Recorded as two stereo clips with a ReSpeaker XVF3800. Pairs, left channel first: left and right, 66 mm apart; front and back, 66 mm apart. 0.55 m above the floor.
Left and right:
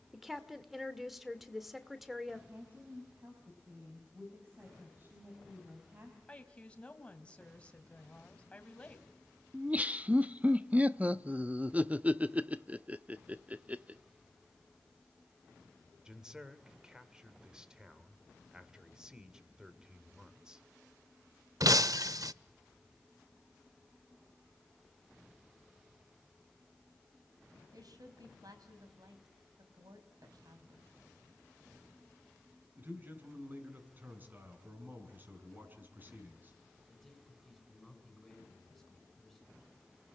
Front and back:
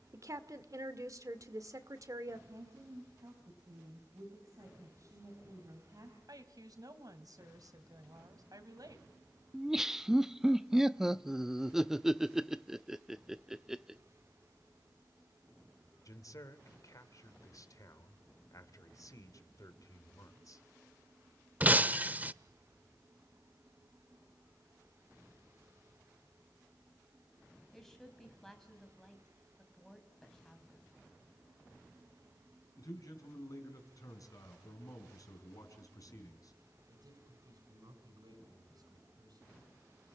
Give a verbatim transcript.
The captain introduced her to the Secretary of... Catherine palpitating with excitement. She had over half... I accuse no one, sir, said Danglars. I relate. Genseric captured this town after a siege of thirteen months. There should be flashes of light aboard the shallowest. The two gentlemen lingered up the turnstile for a moment or so to watch his proceedings. The difficulties will not be greater than physical person.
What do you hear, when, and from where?
0.1 s a woman speaking: 175° right, 1.9 m
2.5 s a woman speaking: 145° right, 5 m
6.3 s a woman speaking: 160° left, 2.5 m
9.5 s laughter: 105° right, 0.6 m
16.1 s a man speaking: 15° right, 2.5 m
21.6 s breaking glass: 110° right, 0.5 m
27.7 s a woman speaking: 85° right, 4 m
32.8 s a man speaking: 30° right, 5 m
36.9 s a man speaking: straight behind, 7 m